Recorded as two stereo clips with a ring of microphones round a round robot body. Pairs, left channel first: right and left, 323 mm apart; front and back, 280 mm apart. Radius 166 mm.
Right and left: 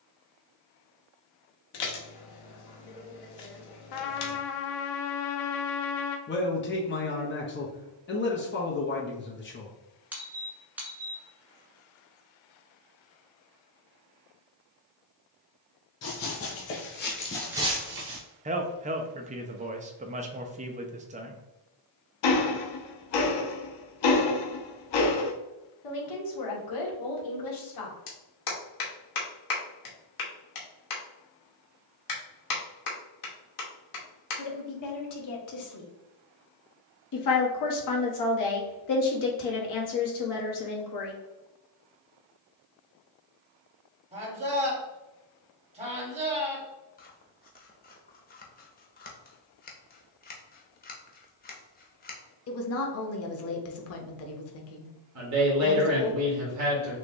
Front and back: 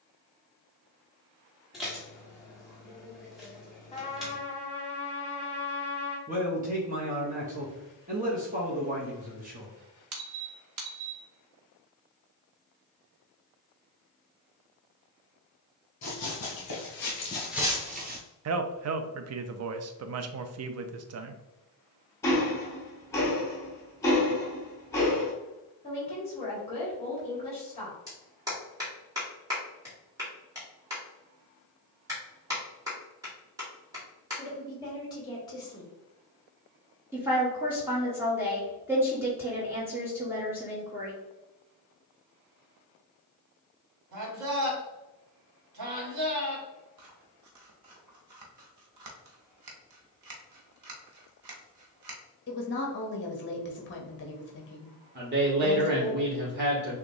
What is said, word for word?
Well, take my arm, Axel, and let us follow the windings of the shore. Help, help, repeated the voice, but much more feebly this time. The Lincolns were of good old English stock. But it would be better to get to sleep. She filed correspondence all day, then she dictated answers to letters of inquiry. Time's up! Time's up! It was not only of his late disappointment that he was thinking. A day later, and we'd have had to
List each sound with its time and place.
1.7 s dishes clattering: 90° right, 1.1 m
3.9 s a trumpet: 70° right, 0.6 m
6.3 s a man speaking: 130° right, 1.0 m
10.1 s a squeak: 175° left, 1.2 m
16.0 s running footsteps: 45° right, 2 m; by 18.2 s 130° left, 1.2 m
18.4 s a man speaking: 155° left, 0.6 m
22.2 s ticking: 80° right, 0.9 m
25.8 s a woman speaking: 70° right, 2 m
28.1 s a clap: 100° right, 1.7 m
34.4 s a woman speaking: 75° right, 1.2 m
37.1 s a woman speaking: 100° right, 1.5 m
44.1 s a man speaking: 160° left, 1.9 m
47.0 s scissors: 150° right, 0.8 m
52.5 s a woman speaking: 50° right, 1.0 m
55.1 s a man speaking: 130° left, 1.5 m